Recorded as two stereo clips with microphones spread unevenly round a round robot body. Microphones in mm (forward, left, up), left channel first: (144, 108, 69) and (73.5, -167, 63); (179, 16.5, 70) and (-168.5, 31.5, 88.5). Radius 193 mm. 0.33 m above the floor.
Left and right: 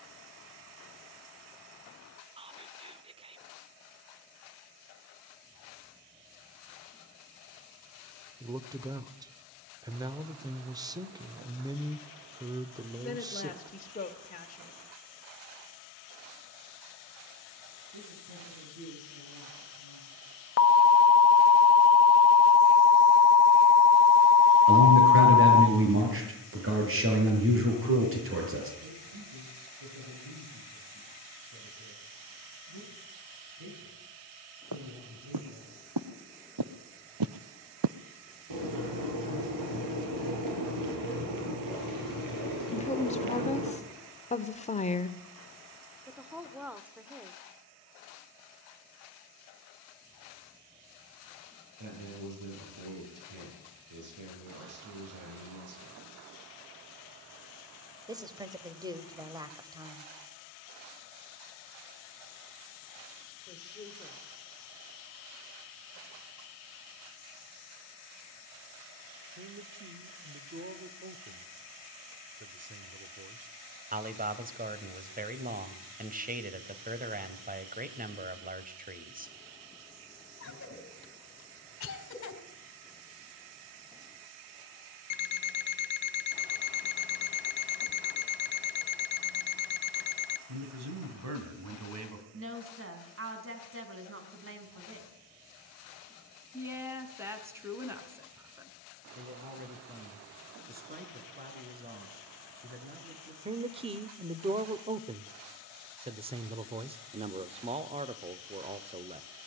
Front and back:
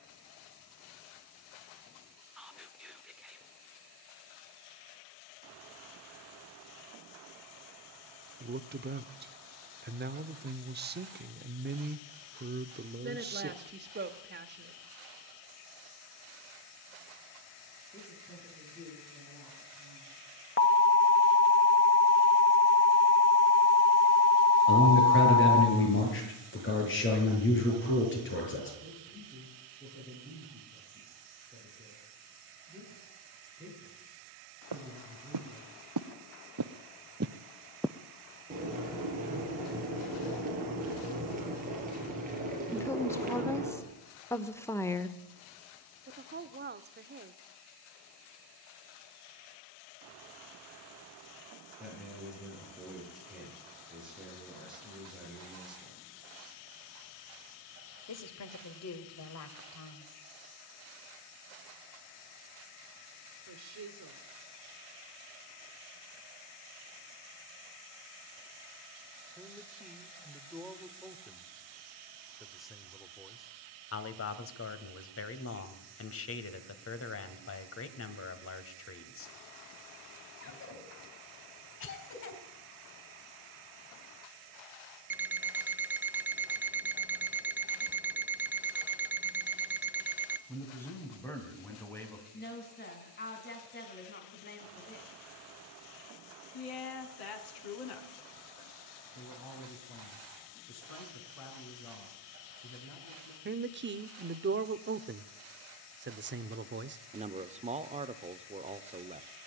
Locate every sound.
2.4 s whispering: 90° right, 0.9 m
8.4 s a man speaking: 160° right, 1.0 m
13.0 s a woman speaking: 125° left, 1.3 m
17.9 s a woman speaking: 90° right, 8 m
20.6 s an alarm: 45° left, 1.5 m
24.7 s a man speaking: 60° right, 8 m
28.8 s a man speaking: 95° right, 8 m
34.7 s footsteps: 150° right, 2 m; by 38.0 s 85° right, 0.5 m
38.5 s boiling: 115° right, 6.5 m
42.7 s a woman speaking: 60° left, 1.4 m
46.1 s a woman speaking: straight behind, 1.0 m
51.8 s a man speaking: 95° right, 9 m
58.1 s a woman speaking: 30° right, 2 m
63.5 s a woman speaking: 155° left, 1.7 m
69.4 s a man speaking: 90° right, 1.5 m
73.9 s a man speaking: 50° right, 2 m
80.4 s a cough: 40° left, 3.5 m
85.1 s an alarm clock: 90° left, 0.9 m
90.5 s a man speaking: 85° right, 3 m
92.3 s a woman speaking: 65° right, 4 m
96.5 s a woman speaking: 25° right, 3.5 m
99.2 s a man speaking: 45° right, 5.5 m
103.5 s a man speaking: 150° right, 0.9 m
107.1 s a man speaking: 130° right, 0.9 m